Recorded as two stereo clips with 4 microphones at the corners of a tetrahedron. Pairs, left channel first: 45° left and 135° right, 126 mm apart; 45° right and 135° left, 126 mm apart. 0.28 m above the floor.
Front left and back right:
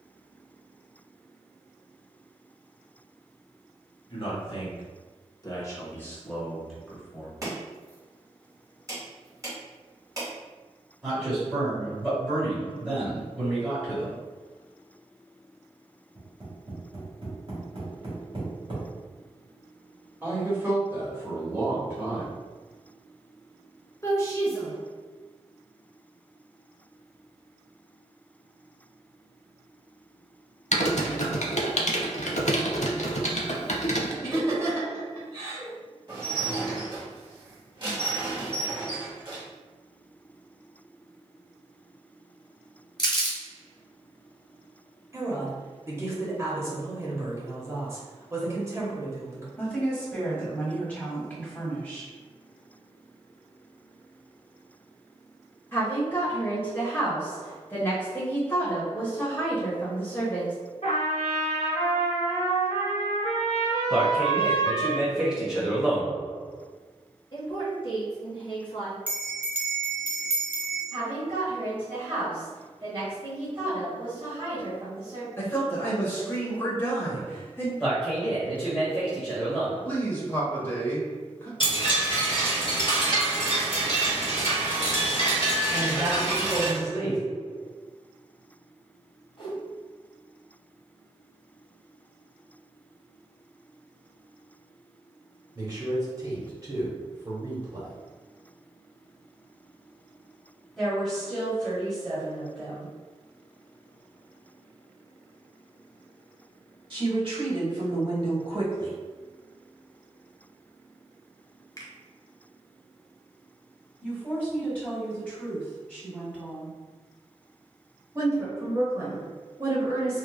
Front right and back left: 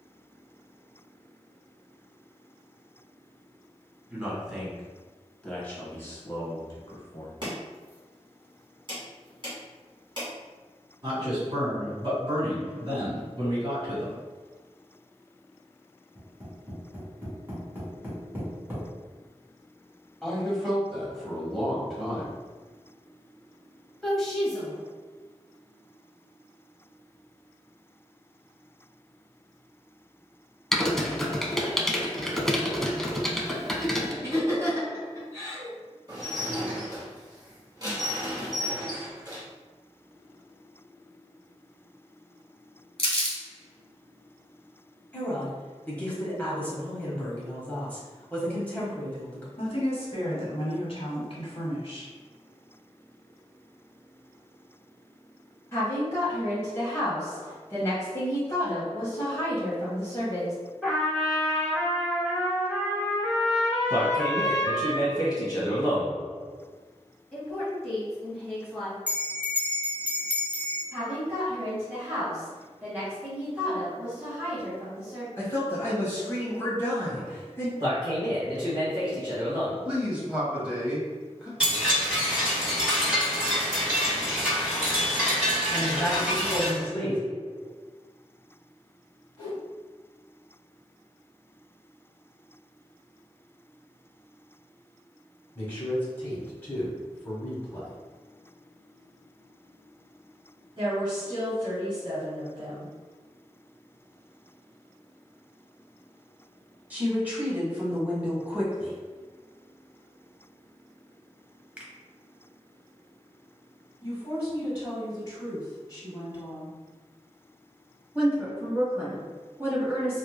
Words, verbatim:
Do not think that I shall be slow to perform. Not just burn, but burning then, when we got to them. I have felt that for a long time. Oh, shizzle. The gifted abbess of Heidelberg in Alsace was a contemporary of Hildegard. Nothing is spared that money or talent can furnish. Having got her into the house, the next thing he thought of was to hide her from the servants. Bart came in, the two men faced each other alone. Important dates in Hig's life. Having got her into the house, the next thing he thought of was to hide her from the servants. I felt that I must scream or die. Then Bart came in, the two men faced each other alone. Please, Papa Day. And back before him sleep. Make sure it's taped, too, for replay. There were still thirty-seven of them. She retreated from the window quickly. You forced me to tell you the truth, she went on. Winthrop from Brooklyn, one of Ernest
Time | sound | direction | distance
4.1 | a man speaking | 60° left | 1.5 m
7.4 | chopping | 170° left | 1.6 m
11.0 | a man speaking | 160° left | 1.9 m
16.1 | tapping | 155° right | 2.0 m
20.2 | a man speaking | 130° right | 1.3 m
24.0 | a woman speaking | 40° left | 1.3 m
30.7 | typing on a keyboard | 40° left | 0.5 m
34.2 | laughter | straight behind | 1.9 m
36.1 | dishes clattering | 175° right | 1.4 m
43.0 | crumpling | 5° right | 1.5 m
45.1 | a woman speaking | 110° right | 1.0 m
49.6 | a woman speaking | 30° right | 1.4 m
55.7 | a woman speaking | 10° right | 1.0 m
60.8 | a trumpet | 45° left | 1.4 m
63.9 | a man speaking | 55° right | 1.5 m
67.3 | a woman speaking | 40° left | 1.1 m
69.1 | a bell | straight behind | 0.8 m
70.9 | a woman speaking | 160° right | 1.4 m
75.4 | a man speaking | 5° right | 1.1 m
77.8 | a man speaking | 145° left | 1.7 m
79.8 | a man speaking | 75° left | 1.2 m
81.6 | a chime | 60° left | 1.5 m
85.7 | a man speaking | 105° right | 1.1 m
89.4 | a whoosh | 5° left | 1.6 m
95.5 | a man speaking | 105° right | 1.0 m
100.8 | a woman speaking | 145° left | 1.8 m
106.9 | a woman speaking | 155° right | 2.0 m
111.8 | a finger snap | 70° left | 0.7 m
114.0 | a woman speaking | 25° right | 1.8 m
118.2 | a woman speaking | 170° right | 1.6 m